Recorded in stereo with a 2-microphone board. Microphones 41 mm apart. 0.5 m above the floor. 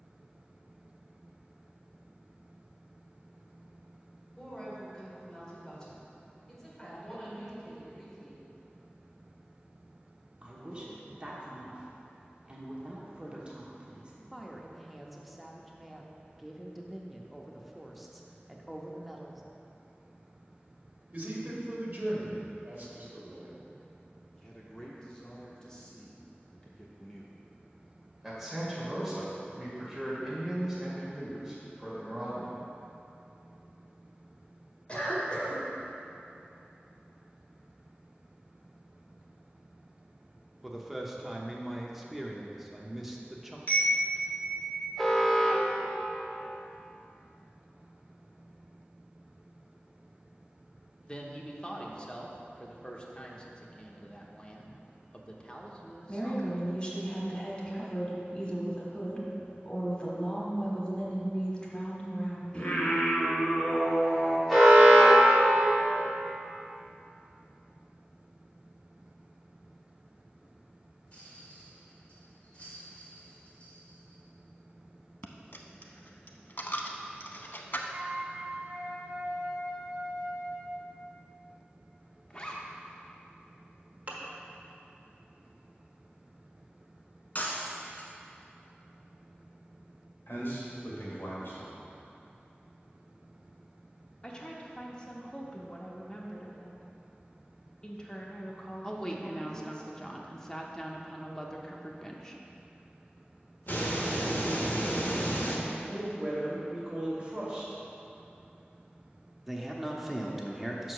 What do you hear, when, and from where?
4.4 s a woman speaking: 15° left (ahead or behind), 2 m
6.5 s a woman speaking: 10° left (ahead or behind), 1.9 m
10.4 s a woman speaking: 25° right (ahead or behind), 1.0 m
14.3 s a woman speaking: 5° right (ahead or behind), 0.6 m
21.1 s a man speaking: 45° right (ahead or behind), 1.7 m
24.4 s a man speaking: 15° left (ahead or behind), 1.3 m
28.2 s a man speaking: 5° right (ahead or behind), 2 m
34.9 s a cough: 30° left (ahead or behind), 2 m
40.6 s a man speaking: 5° right (ahead or behind), 0.7 m
43.7 s a chime: 45° left (ahead or behind), 1.6 m
45.0 s an alarm: 5° left (ahead or behind), 0.7 m
51.1 s a man speaking: 25° left (ahead or behind), 0.8 m
56.1 s a woman speaking: 20° left (ahead or behind), 1.2 m
62.5 s singing: 30° left (ahead or behind), 1.3 m
64.5 s an alarm: centre (ahead or behind), 1.9 m
71.1 s a rattle: 35° left (ahead or behind), 1.8 m
75.2 s a dropped coin: 60° left (ahead or behind), 0.6 m
77.9 s a flute: 50° right (ahead or behind), 1.8 m
82.3 s a zipper: 20° left (ahead or behind), 0.8 m
84.1 s dishes clattering: 45° right (ahead or behind), 1.1 m
87.3 s breaking glass: 45° left (ahead or behind), 1.1 m
90.3 s a man speaking: 60° left (ahead or behind), 2.5 m
94.2 s a woman speaking: 20° left (ahead or behind), 0.7 m
98.8 s a woman speaking: 15° left (ahead or behind), 0.7 m
103.7 s a hiss: 55° left (ahead or behind), 1.1 m
105.7 s a woman speaking: 25° right (ahead or behind), 2.5 m
109.5 s a man speaking: 10° right (ahead or behind), 0.8 m